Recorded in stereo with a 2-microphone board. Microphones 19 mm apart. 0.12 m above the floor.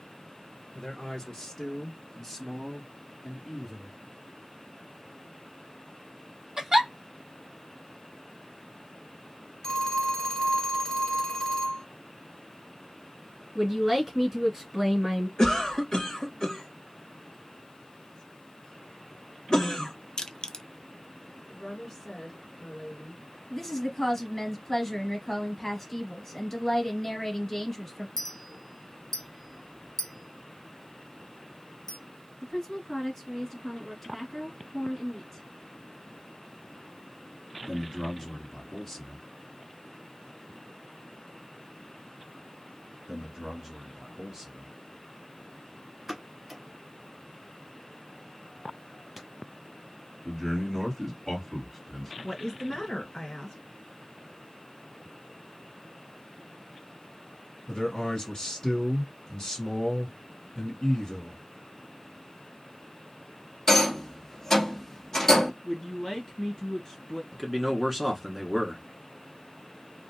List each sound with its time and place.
0.8 s a man speaking: 45° left (ahead or behind), 1.9 m; by 4.0 s 30° right (ahead or behind), 1.5 m
6.6 s a giggle: 30° right (ahead or behind), 0.9 m
9.6 s a phone ringing: 40° left (ahead or behind), 0.9 m
13.6 s a man speaking: 20° right (ahead or behind), 1.7 m
15.4 s a cough: 35° left (ahead or behind), 1.8 m
20.2 s crushing: 50° left (ahead or behind), 0.5 m
21.5 s a woman speaking: 35° left (ahead or behind), 2 m
23.5 s a woman speaking: 15° left (ahead or behind), 1.6 m
28.2 s a clink: 30° left (ahead or behind), 0.8 m
32.4 s a woman speaking: 30° left (ahead or behind), 1.3 m
37.7 s a man speaking: 25° left (ahead or behind), 2 m
43.1 s a man speaking: 25° right (ahead or behind), 1.7 m
46.1 s a pop: 10° right (ahead or behind), 1.1 m
50.2 s a man speaking: 20° left (ahead or behind), 2 m
52.2 s a woman speaking: 45° left (ahead or behind), 2 m
57.7 s a man speaking: 35° left (ahead or behind), 2 m
63.7 s a rattle: 25° left (ahead or behind), 1.3 m
65.6 s a man speaking: 45° left (ahead or behind), 2.5 m
67.3 s a man speaking: 10° right (ahead or behind), 1.2 m